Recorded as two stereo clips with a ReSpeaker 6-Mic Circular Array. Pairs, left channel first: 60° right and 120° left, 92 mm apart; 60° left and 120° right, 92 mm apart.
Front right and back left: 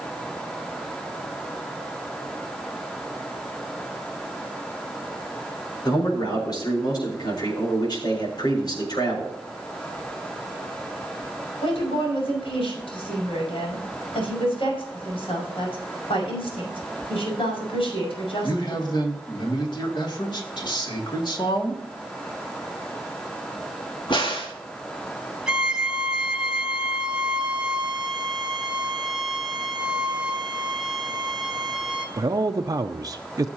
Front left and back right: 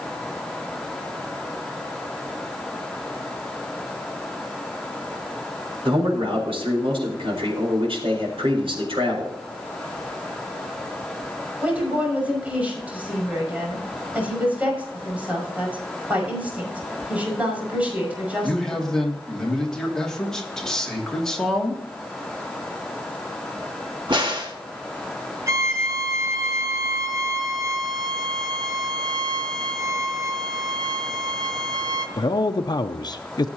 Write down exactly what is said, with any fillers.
The homeward route was through most of the country over which they had previously traveled. Winterbourne was impatient to see her again, and he was vexed with himself that, by instinct, he should not appreciate her justice. You have then limited your efforts to sacred song? By all the powers, it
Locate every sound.
5.8 s a man speaking: 100° right, 4.5 m
11.6 s a woman speaking: 45° right, 5.5 m
18.4 s a man speaking: 25° right, 2.5 m
24.1 s a crack: 90° right, 2.5 m
25.5 s a violin: 160° right, 1.5 m
32.2 s a man speaking: 80° left, 0.5 m